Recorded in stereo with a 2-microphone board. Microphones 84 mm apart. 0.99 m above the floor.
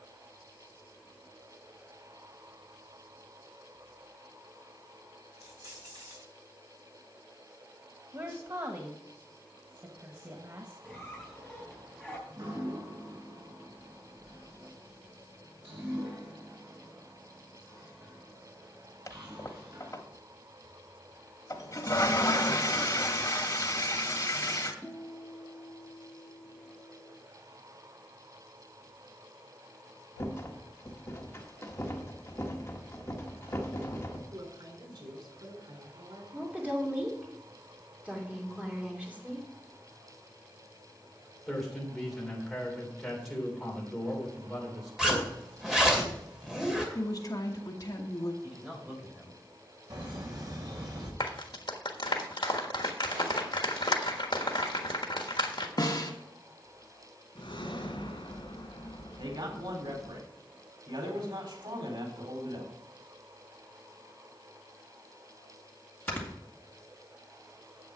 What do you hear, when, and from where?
5.4 s keys jangling: 55° right (ahead or behind), 3 m
8.1 s a woman speaking: 50° right (ahead or behind), 1.5 m
10.8 s a squeak: centre (ahead or behind), 4.5 m
12.3 s dripping: 50° right (ahead or behind), 4.5 m
19.1 s a toilet flushing: 45° left (ahead or behind), 1.2 m
24.8 s a guitar: centre (ahead or behind), 5.5 m
30.2 s a rattle: 30° left (ahead or behind), 1.7 m
34.3 s a woman speaking: 70° right (ahead or behind), 3.5 m
36.3 s a woman speaking: 15° right (ahead or behind), 2.5 m
41.5 s a man speaking: centre (ahead or behind), 3.5 m
45.0 s a zipper: 5° right (ahead or behind), 2.5 m
47.0 s a woman speaking: 50° left (ahead or behind), 1.3 m
48.4 s a man speaking: 20° right (ahead or behind), 4.5 m
49.9 s laughter: 50° right (ahead or behind), 4 m
51.2 s a clap: 70° left (ahead or behind), 1.4 m
55.8 s a snare drum: 55° left (ahead or behind), 1.3 m
57.4 s a whoosh: 75° left (ahead or behind), 2.5 m
59.2 s a man speaking: 75° right (ahead or behind), 3.5 m
66.1 s snoring: 20° left (ahead or behind), 2 m